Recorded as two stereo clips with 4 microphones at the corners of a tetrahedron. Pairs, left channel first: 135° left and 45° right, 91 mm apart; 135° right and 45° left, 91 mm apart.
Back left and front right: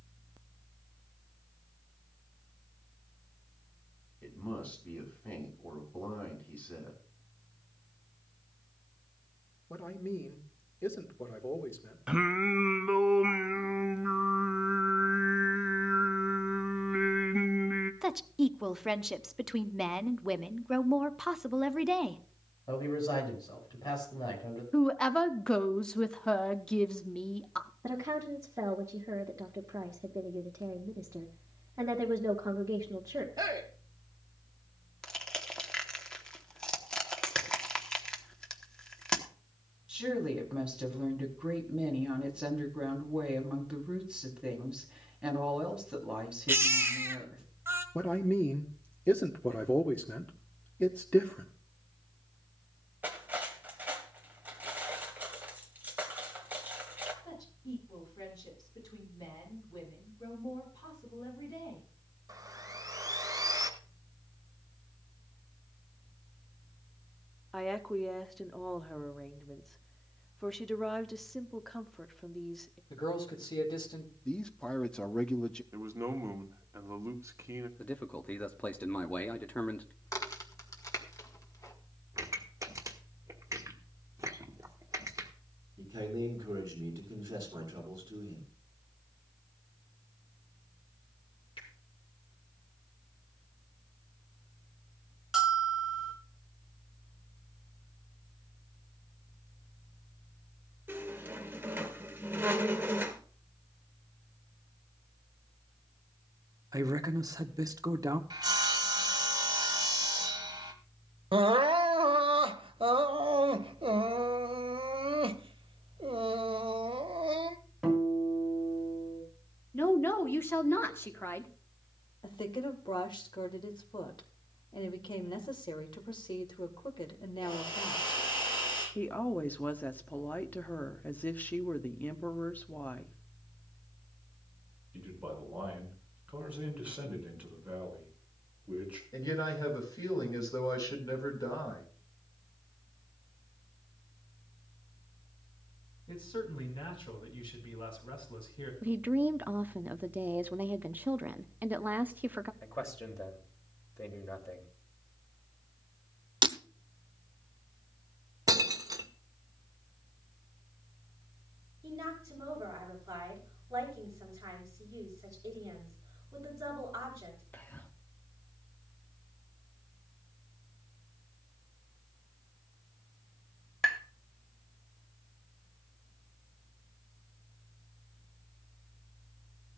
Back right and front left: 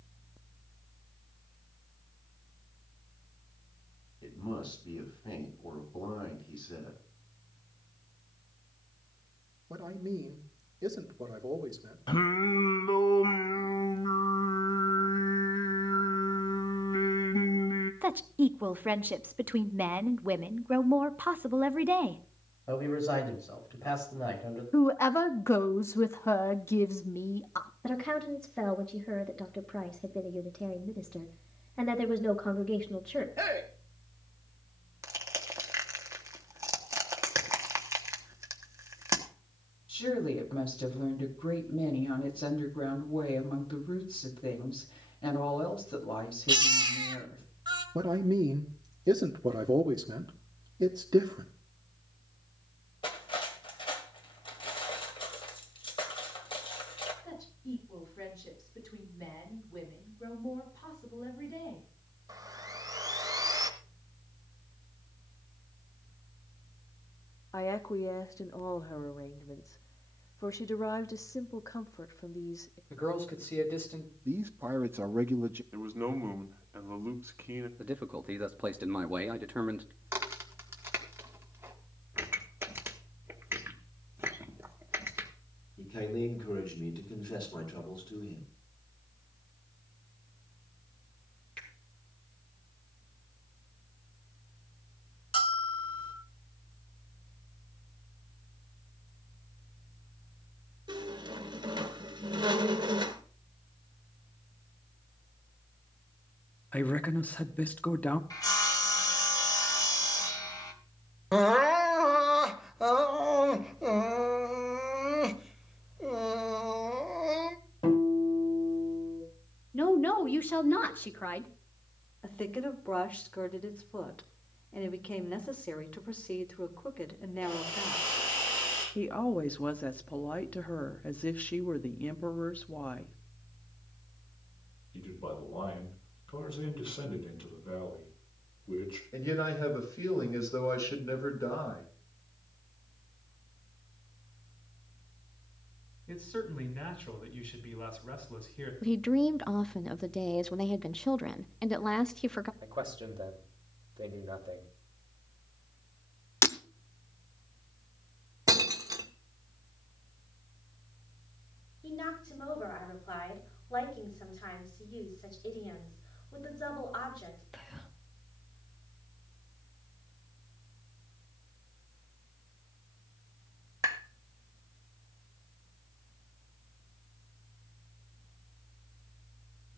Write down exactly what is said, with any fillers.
"It must be a faint or a blind," he said. "What I mean isn't what I've always meant." Such equal friendships between men and women grow more possible every day. Toby resigned himself to pass the night under... Whoever goes with her gives me up. But her countenance fell when she heard that Doctor Price had been a Unitarian minister, and that there was no congregational church. Hey! Surely it must have learned a great many on its underground way among the roots of things, and all else that lies hidden on the earth. What I mean isn't what I've always meant. It's different. Such equal friendships between men and women grow more possible every day. I acquiesced in all her arrangements, for she derived a simple comfort from these. The girls could see a distant... These pirates are regular... There was no moon, and Lelouch's keen... The difficulty thus placed in my way, I determined... He kindly encouraged me to confess my troubles to him. I reckon us had best go down. No, no, you shall not, she cried. A thicket of brush skirted its foot, and it became necessary to proceed through a crooked and narrow path. He always was as polite to her as if she were the emperor's wife. Heated by the lion, Tarzan descended into the valley, which... And yet I have a feeling as though I should never die. It's certainly natural that you should be less restless here. But he dreamed often of the days when they had been children, and at last he forgot... I questioned them. They knew nothing. He knocked him over, I replied, liking sometimes to use such idioms, with the double object.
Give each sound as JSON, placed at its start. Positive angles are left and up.
{"t": 4.2, "sound": "a man speaking", "azimuth_deg": -155, "distance_m": 4.5}
{"t": 9.7, "sound": "a man speaking", "azimuth_deg": 80, "distance_m": 1.7}
{"t": 12.1, "sound": "singing", "azimuth_deg": -125, "distance_m": 0.7}
{"t": 18.0, "sound": "a woman speaking", "azimuth_deg": 35, "distance_m": 0.6}
{"t": 22.7, "sound": "a man speaking", "azimuth_deg": 170, "distance_m": 5.5}
{"t": 24.7, "sound": "a woman speaking", "azimuth_deg": -155, "distance_m": 0.6}
{"t": 27.8, "sound": "a woman speaking", "azimuth_deg": -60, "distance_m": 1.2}
{"t": 33.4, "sound": "a man speaking", "azimuth_deg": -10, "distance_m": 1.1}
{"t": 35.0, "sound": "crushing", "azimuth_deg": 60, "distance_m": 1.1}
{"t": 39.9, "sound": "a woman speaking", "azimuth_deg": -125, "distance_m": 4.0}
{"t": 46.5, "sound": "a baby crying", "azimuth_deg": 20, "distance_m": 1.4}
{"t": 48.0, "sound": "a man speaking", "azimuth_deg": 70, "distance_m": 0.8}
{"t": 53.0, "sound": "cutlery clinking", "azimuth_deg": -115, "distance_m": 1.9}
{"t": 57.2, "sound": "a woman speaking", "azimuth_deg": 175, "distance_m": 9.5}
{"t": 62.3, "sound": "sawing", "azimuth_deg": 0, "distance_m": 1.3}
{"t": 67.5, "sound": "a woman speaking", "azimuth_deg": -140, "distance_m": 0.8}
{"t": 72.9, "sound": "a man speaking", "azimuth_deg": 160, "distance_m": 3.5}
{"t": 74.2, "sound": "a man speaking", "azimuth_deg": 70, "distance_m": 0.6}
{"t": 75.7, "sound": "a man speaking", "azimuth_deg": -5, "distance_m": 1.1}
{"t": 77.8, "sound": "a man speaking", "azimuth_deg": 95, "distance_m": 0.6}
{"t": 80.0, "sound": "a crack", "azimuth_deg": 100, "distance_m": 1.6}
{"t": 82.1, "sound": "a pop", "azimuth_deg": -10, "distance_m": 1.4}
{"t": 85.8, "sound": "a man speaking", "azimuth_deg": -100, "distance_m": 7.5}
{"t": 91.6, "sound": "a finger snap", "azimuth_deg": 150, "distance_m": 5.0}
{"t": 95.3, "sound": "a bell", "azimuth_deg": -130, "distance_m": 7.0}
{"t": 100.9, "sound": "a squeak", "azimuth_deg": 20, "distance_m": 1.3}
{"t": 106.7, "sound": "a woman speaking", "azimuth_deg": -70, "distance_m": 1.0}
{"t": 108.3, "sound": "sawing", "azimuth_deg": -85, "distance_m": 1.9}
{"t": 111.3, "sound": "crying", "azimuth_deg": -40, "distance_m": 0.7}
{"t": 117.8, "sound": "a guitar", "azimuth_deg": -130, "distance_m": 5.5}
{"t": 119.7, "sound": "a woman speaking", "azimuth_deg": 175, "distance_m": 1.1}
{"t": 122.2, "sound": "a woman speaking", "azimuth_deg": 155, "distance_m": 1.8}
{"t": 127.4, "sound": "a hiss", "azimuth_deg": 165, "distance_m": 9.5}
{"t": 128.9, "sound": "a woman speaking", "azimuth_deg": 175, "distance_m": 0.8}
{"t": 134.9, "sound": "a man speaking", "azimuth_deg": -120, "distance_m": 6.5}
{"t": 139.1, "sound": "a man speaking", "azimuth_deg": 175, "distance_m": 4.5}
{"t": 146.1, "sound": "a man speaking", "azimuth_deg": 150, "distance_m": 5.0}
{"t": 148.8, "sound": "a woman speaking", "azimuth_deg": -60, "distance_m": 0.6}
{"t": 152.6, "sound": "a man speaking", "azimuth_deg": 75, "distance_m": 2.0}
{"t": 156.4, "sound": "breaking glass", "azimuth_deg": -75, "distance_m": 0.5}
{"t": 158.5, "sound": "breaking glass", "azimuth_deg": 0, "distance_m": 0.8}
{"t": 161.8, "sound": "a woman speaking", "azimuth_deg": -95, "distance_m": 8.5}
{"t": 167.5, "sound": "whispering", "azimuth_deg": 135, "distance_m": 0.8}
{"t": 173.8, "sound": "tapping", "azimuth_deg": 55, "distance_m": 1.5}